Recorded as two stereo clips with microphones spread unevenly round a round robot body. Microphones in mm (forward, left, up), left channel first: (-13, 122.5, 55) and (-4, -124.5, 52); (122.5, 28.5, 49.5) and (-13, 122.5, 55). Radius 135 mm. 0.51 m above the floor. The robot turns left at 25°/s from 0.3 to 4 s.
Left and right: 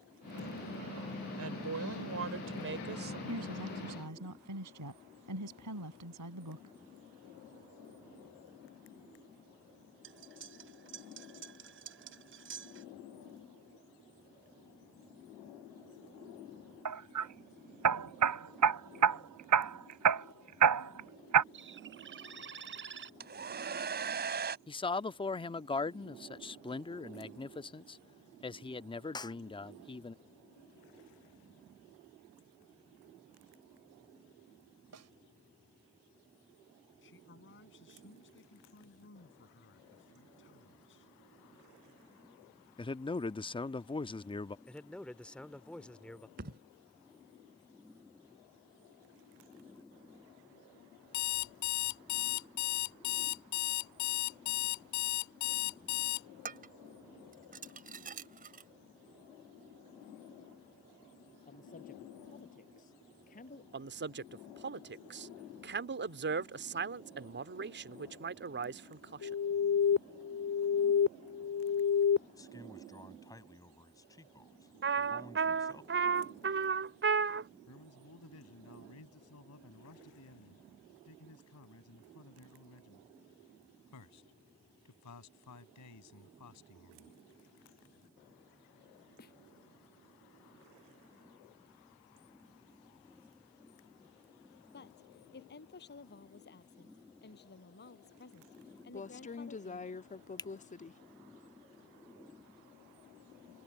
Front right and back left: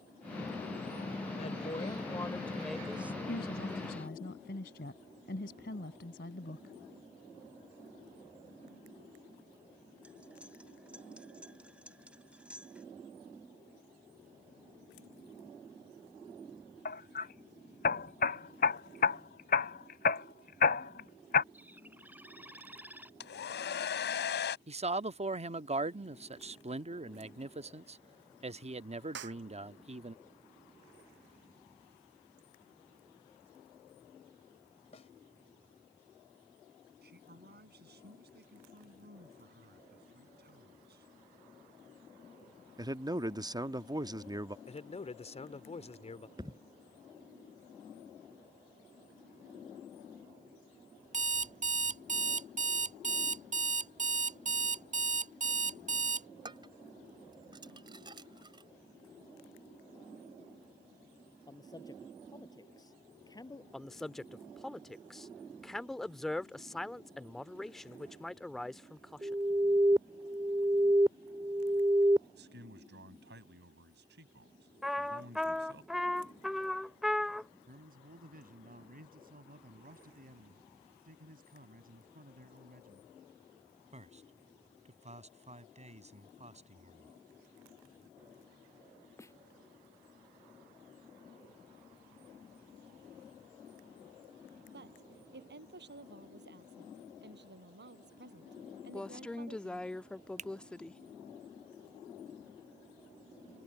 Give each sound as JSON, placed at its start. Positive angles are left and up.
{"t": 1.4, "sound": "a woman speaking", "azimuth_deg": -90}
{"t": 3.3, "sound": "a woman speaking", "azimuth_deg": -60}
{"t": 10.0, "sound": "cutlery clinking", "azimuth_deg": -130}
{"t": 16.9, "sound": "hammering", "azimuth_deg": -80}
{"t": 21.5, "sound": "a bird", "azimuth_deg": -130}
{"t": 23.2, "sound": "a hair dryer", "azimuth_deg": -35}
{"t": 24.7, "sound": "a man speaking", "azimuth_deg": 150}
{"t": 29.1, "sound": "a snare drum", "azimuth_deg": 165}
{"t": 34.9, "sound": "a snare drum", "azimuth_deg": -95}
{"t": 37.0, "sound": "a man speaking", "azimuth_deg": 135}
{"t": 42.8, "sound": "a man speaking", "azimuth_deg": 125}
{"t": 44.7, "sound": "a man speaking", "azimuth_deg": 5}
{"t": 46.4, "sound": "a thud", "azimuth_deg": -140}
{"t": 51.1, "sound": "an alarm clock", "azimuth_deg": 100}
{"t": 56.5, "sound": "dishes clattering", "azimuth_deg": -145}
{"t": 61.5, "sound": "a man speaking", "azimuth_deg": 30}
{"t": 63.7, "sound": "a man speaking", "azimuth_deg": -120}
{"t": 69.2, "sound": "an alarm", "azimuth_deg": 75}
{"t": 72.3, "sound": "a man speaking", "azimuth_deg": 170}
{"t": 74.8, "sound": "a trumpet", "azimuth_deg": -125}
{"t": 77.7, "sound": "a man speaking", "azimuth_deg": 115}
{"t": 83.9, "sound": "a man speaking", "azimuth_deg": 100}
{"t": 89.2, "sound": "a snare drum", "azimuth_deg": 40}
{"t": 94.7, "sound": "a woman speaking", "azimuth_deg": 140}
{"t": 98.9, "sound": "a woman speaking", "azimuth_deg": 45}
{"t": 100.4, "sound": "a finger snap", "azimuth_deg": 160}